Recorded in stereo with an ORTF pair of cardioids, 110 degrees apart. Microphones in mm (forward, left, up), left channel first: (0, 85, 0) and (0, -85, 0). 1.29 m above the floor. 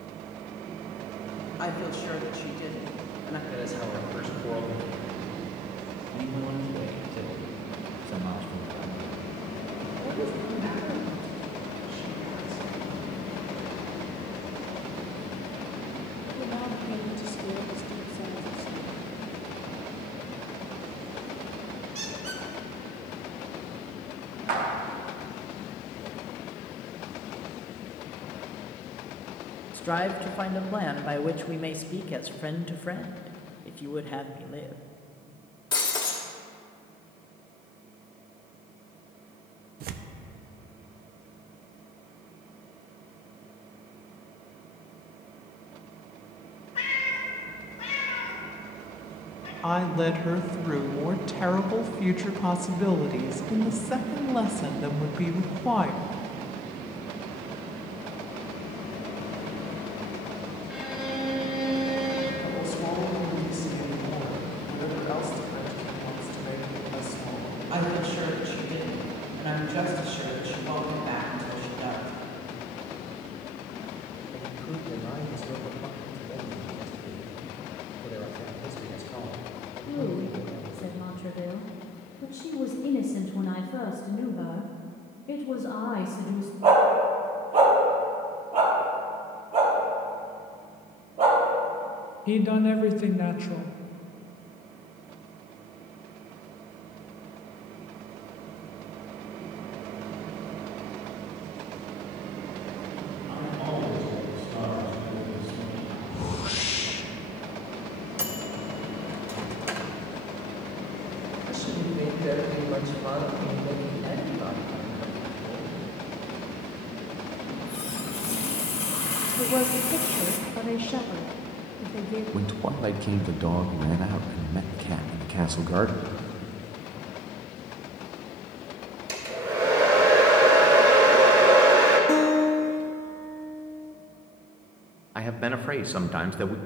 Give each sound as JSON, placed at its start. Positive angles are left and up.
{"t": 1.6, "sound": "a woman speaking", "azimuth_deg": 20, "distance_m": 1.3}
{"t": 3.5, "sound": "a man speaking", "azimuth_deg": -5, "distance_m": 1.7}
{"t": 6.1, "sound": "a man speaking", "azimuth_deg": -45, "distance_m": 1.0}
{"t": 10.0, "sound": "a woman speaking", "azimuth_deg": -35, "distance_m": 2.0}
{"t": 16.3, "sound": "a woman speaking", "azimuth_deg": 35, "distance_m": 1.0}
{"t": 21.9, "sound": "a squeak", "azimuth_deg": -40, "distance_m": 1.6}
{"t": 24.5, "sound": "a clap", "azimuth_deg": -60, "distance_m": 1.2}
{"t": 29.7, "sound": "a man speaking", "azimuth_deg": 10, "distance_m": 0.7}
{"t": 35.7, "sound": "breaking glass", "azimuth_deg": 25, "distance_m": 1.9}
{"t": 39.8, "sound": "tearing paper", "azimuth_deg": -65, "distance_m": 0.6}
{"t": 46.8, "sound": "a cat meowing", "azimuth_deg": 45, "distance_m": 2.5}
{"t": 49.6, "sound": "a woman speaking", "azimuth_deg": 0, "distance_m": 0.7}
{"t": 60.7, "sound": "a violin", "azimuth_deg": -5, "distance_m": 1.2}
{"t": 62.4, "sound": "a woman speaking", "azimuth_deg": 40, "distance_m": 2.5}
{"t": 67.7, "sound": "a woman speaking", "azimuth_deg": -40, "distance_m": 3.5}
{"t": 74.3, "sound": "a man speaking", "azimuth_deg": 20, "distance_m": 2.0}
{"t": 79.9, "sound": "a woman speaking", "azimuth_deg": 50, "distance_m": 0.9}
{"t": 86.6, "sound": "a dog barking", "azimuth_deg": -55, "distance_m": 3.0}
{"t": 92.3, "sound": "a woman speaking", "azimuth_deg": 50, "distance_m": 0.8}
{"t": 103.3, "sound": "a man speaking", "azimuth_deg": -50, "distance_m": 3.5}
{"t": 106.1, "sound": "a whoosh", "azimuth_deg": 35, "distance_m": 0.8}
{"t": 108.2, "sound": "a microwave", "azimuth_deg": -15, "distance_m": 0.8}
{"t": 111.5, "sound": "a woman speaking", "azimuth_deg": -20, "distance_m": 2.5}
{"t": 117.5, "sound": "a running tap", "azimuth_deg": 35, "distance_m": 1.5}
{"t": 119.4, "sound": "a woman speaking", "azimuth_deg": 10, "distance_m": 0.7}
{"t": 122.3, "sound": "a man speaking", "azimuth_deg": -25, "distance_m": 0.6}
{"t": 129.1, "sound": "a hair dryer", "azimuth_deg": -25, "distance_m": 2.5}
{"t": 132.1, "sound": "a guitar", "azimuth_deg": 20, "distance_m": 0.8}
{"t": 135.2, "sound": "a man speaking", "azimuth_deg": -10, "distance_m": 0.6}